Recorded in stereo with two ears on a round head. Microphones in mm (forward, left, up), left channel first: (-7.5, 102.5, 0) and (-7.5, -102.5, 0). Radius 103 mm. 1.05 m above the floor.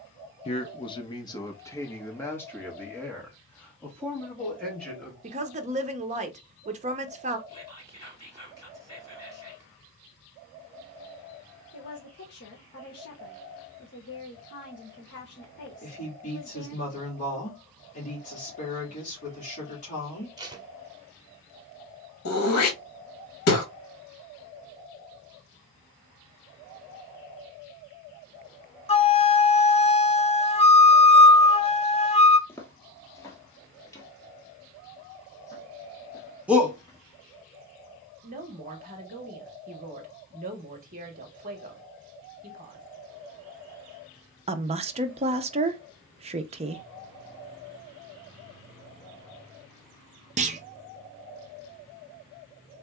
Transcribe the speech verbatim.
Here was a means of obtaining the mastery of the air, a formidable engine of... Because that living light, which from its fountain... It was the picture of a shepherd, with a very kind and compassionate face. If he beats his mother-in-law, and eats asparagus with a sugar tongue... Whoa! No more Patagonia, he roared. No more Tierra del Fuego. He paused. A mustard plaster? Shrieked he.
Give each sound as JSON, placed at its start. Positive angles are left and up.
{"t": 0.5, "sound": "a man speaking", "side_deg": 30, "distance_m": 0.8}
{"t": 5.2, "sound": "a woman speaking", "side_deg": -30, "distance_m": 0.7}
{"t": 7.5, "sound": "whispering", "side_deg": -15, "distance_m": 0.9}
{"t": 11.7, "sound": "a woman speaking", "side_deg": 50, "distance_m": 1.4}
{"t": 15.8, "sound": "a woman speaking", "side_deg": 35, "distance_m": 2.5}
{"t": 20.4, "sound": "tape being pulled", "side_deg": -20, "distance_m": 0.8}
{"t": 22.2, "sound": "throat clearing", "side_deg": 70, "distance_m": 1.2}
{"t": 28.9, "sound": "a flute", "side_deg": 25, "distance_m": 0.8}
{"t": 32.5, "sound": "footsteps", "side_deg": 10, "distance_m": 1.0}
{"t": 36.5, "sound": "a shout", "side_deg": -5, "distance_m": 0.9}
{"t": 38.2, "sound": "a woman speaking", "side_deg": -40, "distance_m": 1.7}
{"t": 44.5, "sound": "a woman speaking", "side_deg": -30, "distance_m": 0.6}
{"t": 50.4, "sound": "a clunk", "side_deg": -30, "distance_m": 0.7}